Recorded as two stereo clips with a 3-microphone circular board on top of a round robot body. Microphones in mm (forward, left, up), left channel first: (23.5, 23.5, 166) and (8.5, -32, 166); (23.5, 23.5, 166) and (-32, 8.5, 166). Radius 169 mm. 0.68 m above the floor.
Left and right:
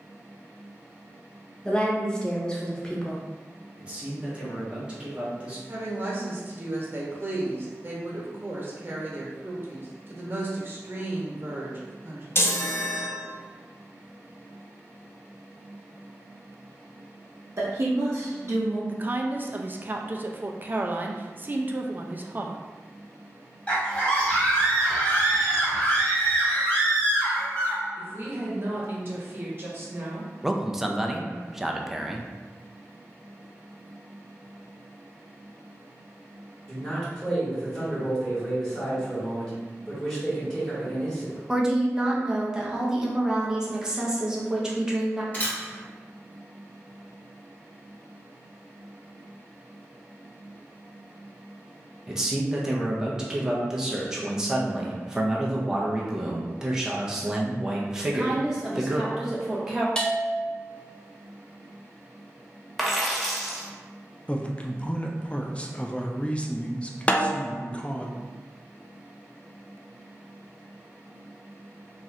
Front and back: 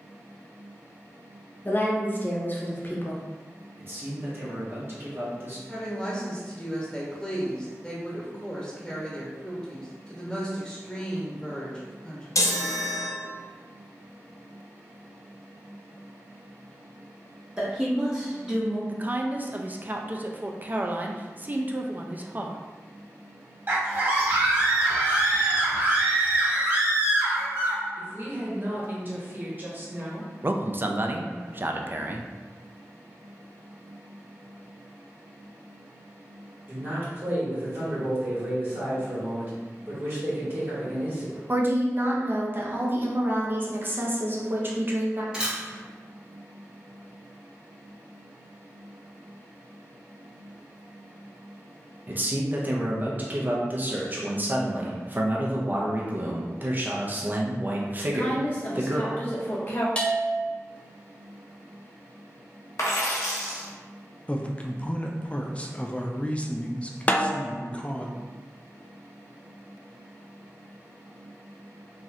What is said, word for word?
The landing stair was full of people. It seemed that they were about to give up this. Having license to do as they pleased, they would of course carry their cruelties to the most extreme verge of punishment. But he must do more. The kindness of his captors at Fort Caroline seemed to have won his heart. If we had not interfered just now... Rope him, somebody, shouted Perry. Do not play with the thunderbolt they have laid aside for a moment, but which they can take up again instantly. Or do you not know that all the immoralities and excesses of which we dream now... It seemed that they were about to give up the search when suddenly, from out of the watery gloom, there shot a slim white figure. The, the girl. At Fort Car- But the component parts of our reasonings can seem common.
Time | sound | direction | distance
1.6 | a woman speaking | 10° left | 0.9 m
3.8 | a man speaking | 165° right | 1.5 m
5.7 | a woman speaking | 55° right | 1.0 m
12.3 | a chime | 35° left | 0.9 m
17.6 | a woman speaking | 90° right | 0.8 m
18.9 | a woman speaking | 130° right | 0.5 m
23.7 | a scream | 150° left | 1.9 m
28.0 | a woman speaking | 125° right | 1.3 m
30.4 | a man speaking | 175° left | 0.5 m
36.7 | a man speaking | 160° left | 1.8 m
41.5 | a woman speaking | 175° right | 0.8 m
45.3 | a camera shutter | 130° left | 1.4 m
52.1 | a man speaking | 175° right | 0.7 m
58.0 | a woman speaking | 25° right | 0.6 m
60.0 | a bell | 30° left | 0.9 m
62.8 | a dropped coin | 15° right | 0.6 m
64.3 | a man speaking | 45° left | 0.5 m
67.1 | a snare drum | 40° left | 0.7 m